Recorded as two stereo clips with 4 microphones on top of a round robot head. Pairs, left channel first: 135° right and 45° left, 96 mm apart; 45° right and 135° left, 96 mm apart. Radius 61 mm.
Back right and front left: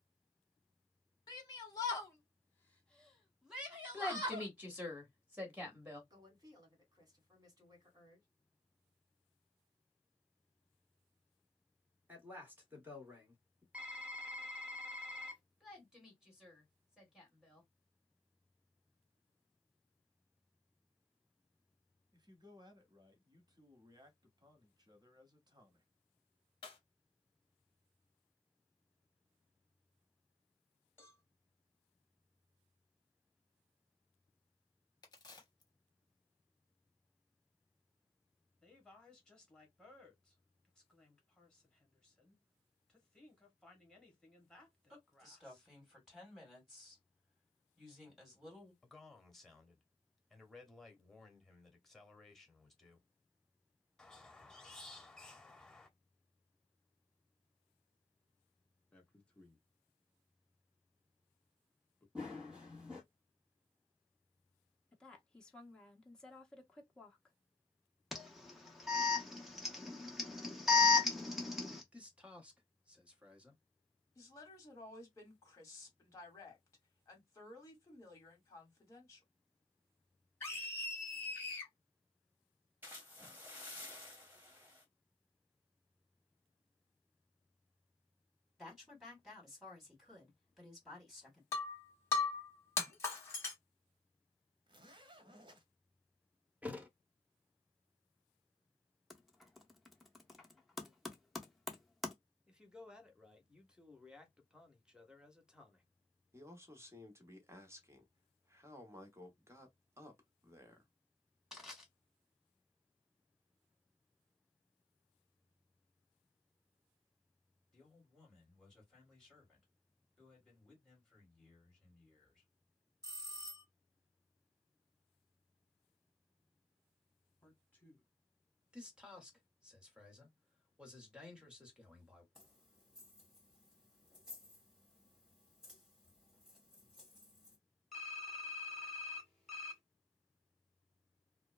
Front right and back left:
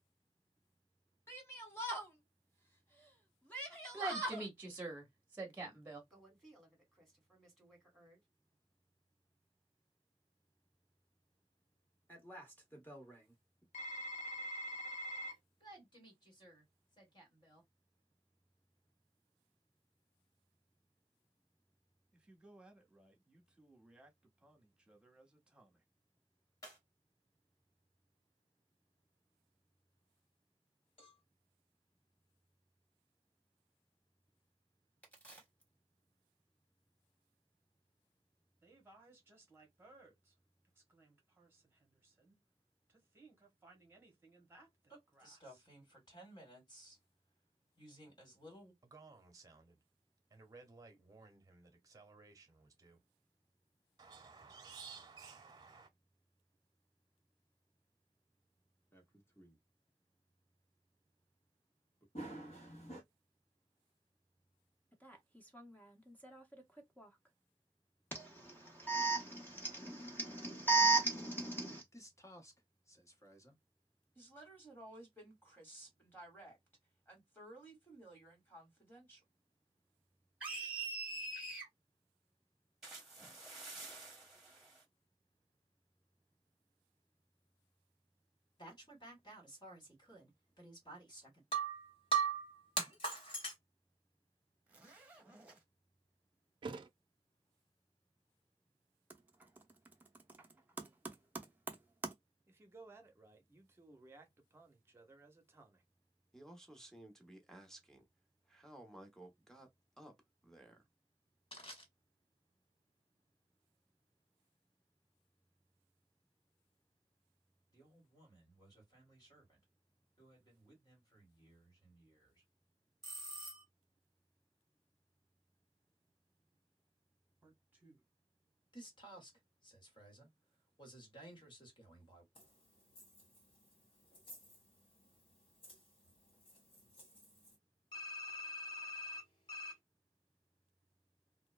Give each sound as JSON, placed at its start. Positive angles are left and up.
{"t": 1.3, "sound": "a shout", "azimuth_deg": -105, "distance_m": 1.6}
{"t": 3.9, "sound": "a woman speaking", "azimuth_deg": 100, "distance_m": 0.9}
{"t": 6.1, "sound": "a woman speaking", "azimuth_deg": 40, "distance_m": 1.4}
{"t": 12.1, "sound": "a man speaking", "azimuth_deg": 0, "distance_m": 1.4}
{"t": 13.7, "sound": "typing on a keyboard", "azimuth_deg": -30, "distance_m": 0.7}
{"t": 15.6, "sound": "a woman speaking", "azimuth_deg": -35, "distance_m": 1.8}
{"t": 22.1, "sound": "a man speaking", "azimuth_deg": 60, "distance_m": 0.9}
{"t": 26.6, "sound": "breaking glass", "azimuth_deg": -100, "distance_m": 1.2}
{"t": 31.0, "sound": "a cowbell", "azimuth_deg": -70, "distance_m": 1.2}
{"t": 35.0, "sound": "a crack", "azimuth_deg": -110, "distance_m": 1.8}
{"t": 38.6, "sound": "a woman speaking", "azimuth_deg": 155, "distance_m": 1.3}
{"t": 44.9, "sound": "a woman speaking", "azimuth_deg": -45, "distance_m": 1.8}
{"t": 48.8, "sound": "a man speaking", "azimuth_deg": 140, "distance_m": 0.9}
{"t": 54.0, "sound": "a squeak", "azimuth_deg": 145, "distance_m": 0.9}
{"t": 58.9, "sound": "a man speaking", "azimuth_deg": -75, "distance_m": 1.0}
{"t": 62.1, "sound": "running footsteps", "azimuth_deg": -35, "distance_m": 0.8}
{"t": 64.9, "sound": "a woman speaking", "azimuth_deg": -75, "distance_m": 0.8}
{"t": 68.1, "sound": "an alarm", "azimuth_deg": -35, "distance_m": 1.0}
{"t": 71.9, "sound": "a man speaking", "azimuth_deg": -25, "distance_m": 0.9}
{"t": 74.2, "sound": "a woman speaking", "azimuth_deg": -100, "distance_m": 1.5}
{"t": 80.4, "sound": "a scream", "azimuth_deg": -160, "distance_m": 1.1}
{"t": 82.8, "sound": "a splash", "azimuth_deg": 60, "distance_m": 1.4}
{"t": 88.6, "sound": "a woman speaking", "azimuth_deg": -40, "distance_m": 1.9}
{"t": 91.5, "sound": "breaking glass", "azimuth_deg": -75, "distance_m": 1.0}
{"t": 94.7, "sound": "a zipper", "azimuth_deg": 65, "distance_m": 0.8}
{"t": 96.6, "sound": "a thud", "azimuth_deg": 115, "distance_m": 0.5}
{"t": 99.1, "sound": "typing on a keyboard", "azimuth_deg": 135, "distance_m": 0.6}
{"t": 102.5, "sound": "a man speaking", "azimuth_deg": 115, "distance_m": 0.8}
{"t": 106.3, "sound": "a man speaking", "azimuth_deg": 35, "distance_m": 0.8}
{"t": 111.5, "sound": "crushing", "azimuth_deg": -45, "distance_m": 1.7}
{"t": 117.7, "sound": "a man speaking", "azimuth_deg": -50, "distance_m": 1.8}
{"t": 123.0, "sound": "a bell", "azimuth_deg": 50, "distance_m": 1.3}
{"t": 127.4, "sound": "a man speaking", "azimuth_deg": 180, "distance_m": 1.1}
{"t": 128.7, "sound": "a man speaking", "azimuth_deg": -35, "distance_m": 1.3}
{"t": 132.3, "sound": "keys jangling", "azimuth_deg": -40, "distance_m": 1.6}
{"t": 137.9, "sound": "typing on a keyboard", "azimuth_deg": -45, "distance_m": 1.4}